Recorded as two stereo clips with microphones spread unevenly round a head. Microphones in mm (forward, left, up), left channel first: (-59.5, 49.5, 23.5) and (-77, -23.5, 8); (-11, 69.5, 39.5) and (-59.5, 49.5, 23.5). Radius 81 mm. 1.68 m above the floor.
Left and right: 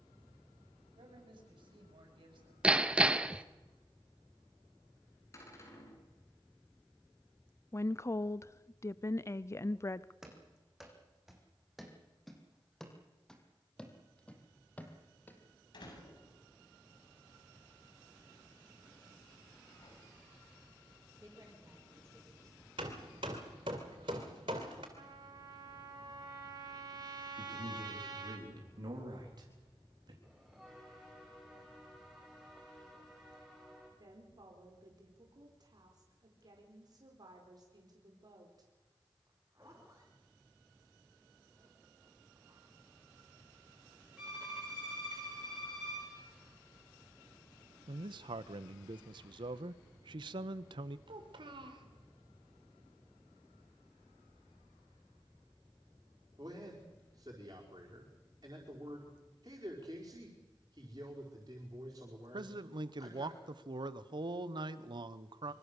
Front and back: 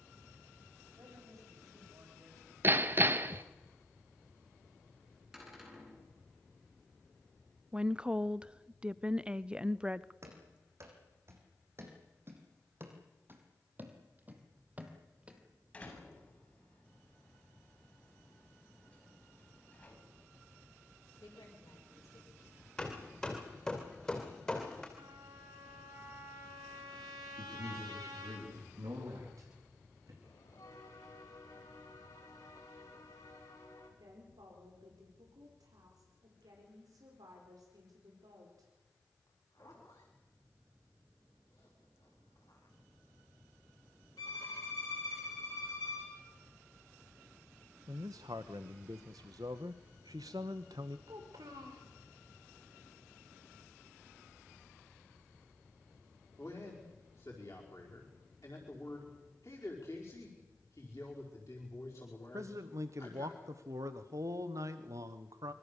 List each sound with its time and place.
0.9 s a man speaking: 105° right, 7 m
2.6 s hammering: 170° left, 0.9 m
5.3 s a cupboard door: 120° left, 10 m
7.7 s a woman speaking: 130° left, 0.6 m
10.2 s running footsteps: 170° left, 5.5 m; by 15.4 s 125° left, 3 m
15.7 s a door slam: 85° left, 8 m
21.2 s a woman speaking: 25° right, 5 m
22.8 s hammering: 50° right, 2.5 m
24.9 s a trumpet: 135° right, 5.5 m
27.4 s a man speaking: 125° right, 4 m
30.2 s a bell: 10° right, 3.5 m
34.0 s a woman speaking: 135° right, 4.5 m
39.3 s a zipper: 30° right, 4 m
44.2 s a violin: 15° right, 6 m
47.9 s a man speaking: 105° right, 0.9 m
51.1 s a child speaking: 115° right, 4 m
56.4 s a man speaking: 40° right, 5 m
62.3 s a man speaking: 120° right, 1.4 m